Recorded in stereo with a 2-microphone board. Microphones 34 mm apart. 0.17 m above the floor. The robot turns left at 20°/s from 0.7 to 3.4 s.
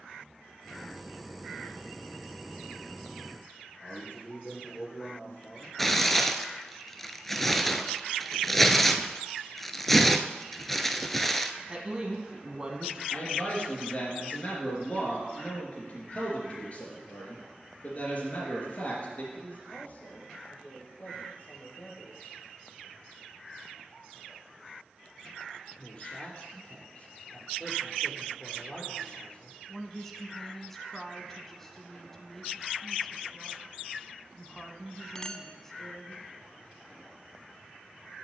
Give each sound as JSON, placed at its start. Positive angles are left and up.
{"t": 3.8, "sound": "a man speaking", "side_deg": 75, "distance_m": 3.5}
{"t": 5.8, "sound": "tearing paper", "side_deg": 5, "distance_m": 0.5}
{"t": 11.7, "sound": "a woman speaking", "side_deg": -20, "distance_m": 1.2}
{"t": 13.1, "sound": "a man speaking", "side_deg": 45, "distance_m": 3.5}
{"t": 19.3, "sound": "a woman speaking", "side_deg": 60, "distance_m": 4.5}
{"t": 25.8, "sound": "a man speaking", "side_deg": 40, "distance_m": 3.5}
{"t": 29.7, "sound": "a woman speaking", "side_deg": 10, "distance_m": 1.0}
{"t": 35.1, "sound": "a clink", "side_deg": 20, "distance_m": 0.6}